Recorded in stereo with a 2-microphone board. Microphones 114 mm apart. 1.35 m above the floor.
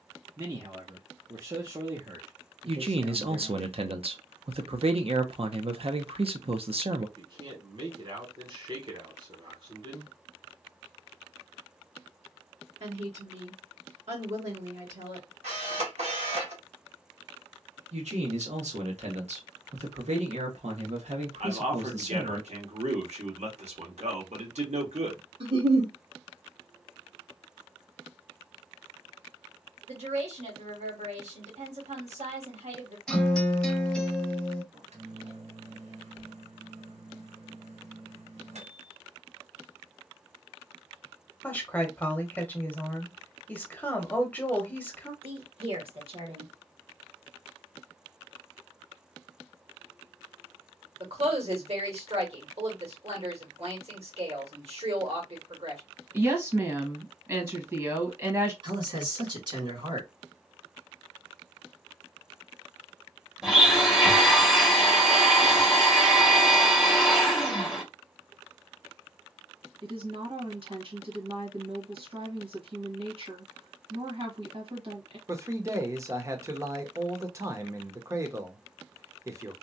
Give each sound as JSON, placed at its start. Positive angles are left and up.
{"t": 0.4, "sound": "a man speaking", "side_deg": -35, "distance_m": 0.7}
{"t": 2.7, "sound": "a man speaking", "side_deg": -60, "distance_m": 0.6}
{"t": 7.2, "sound": "a man speaking", "side_deg": -50, "distance_m": 1.6}
{"t": 12.8, "sound": "a woman speaking", "side_deg": -85, "distance_m": 1.5}
{"t": 15.4, "sound": "a camera shutter", "side_deg": -80, "distance_m": 1.5}
{"t": 17.9, "sound": "a man speaking", "side_deg": -80, "distance_m": 1.1}
{"t": 21.4, "sound": "a man speaking", "side_deg": -80, "distance_m": 1.3}
{"t": 25.4, "sound": "a giggle", "side_deg": -50, "distance_m": 0.9}
{"t": 29.9, "sound": "a woman speaking", "side_deg": -80, "distance_m": 1.7}
{"t": 33.1, "sound": "a guitar", "side_deg": 5, "distance_m": 1.3}
{"t": 34.7, "sound": "a microwave", "side_deg": -80, "distance_m": 0.8}
{"t": 41.4, "sound": "a woman speaking", "side_deg": 15, "distance_m": 1.0}
{"t": 45.2, "sound": "a woman speaking", "side_deg": -55, "distance_m": 1.2}
{"t": 51.0, "sound": "a woman speaking", "side_deg": -60, "distance_m": 1.5}
{"t": 56.1, "sound": "a woman speaking", "side_deg": -30, "distance_m": 1.1}
{"t": 58.6, "sound": "a man speaking", "side_deg": -50, "distance_m": 1.6}
{"t": 63.4, "sound": "a blender", "side_deg": -5, "distance_m": 1.1}
{"t": 69.8, "sound": "a woman speaking", "side_deg": -55, "distance_m": 1.3}
{"t": 75.3, "sound": "a man speaking", "side_deg": -25, "distance_m": 0.7}